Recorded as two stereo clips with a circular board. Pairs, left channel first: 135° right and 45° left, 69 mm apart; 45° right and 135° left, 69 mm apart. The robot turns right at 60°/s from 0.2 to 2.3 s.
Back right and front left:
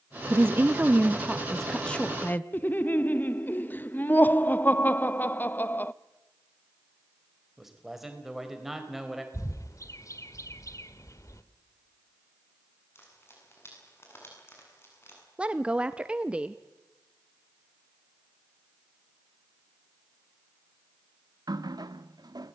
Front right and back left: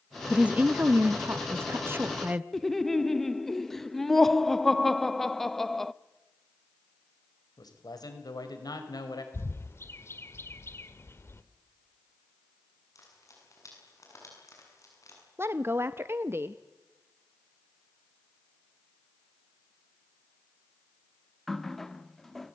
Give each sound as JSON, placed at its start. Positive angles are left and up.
{"t": 0.3, "sound": "a woman speaking", "azimuth_deg": 65, "distance_m": 1.0}
{"t": 2.5, "sound": "laughter", "azimuth_deg": -125, "distance_m": 0.6}
{"t": 7.6, "sound": "a man speaking", "azimuth_deg": -40, "distance_m": 4.5}
{"t": 9.3, "sound": "a bird", "azimuth_deg": -95, "distance_m": 1.2}
{"t": 12.9, "sound": "frying", "azimuth_deg": -80, "distance_m": 8.0}
{"t": 15.4, "sound": "a woman speaking", "azimuth_deg": 110, "distance_m": 0.8}
{"t": 21.5, "sound": "a running tap", "azimuth_deg": 40, "distance_m": 1.1}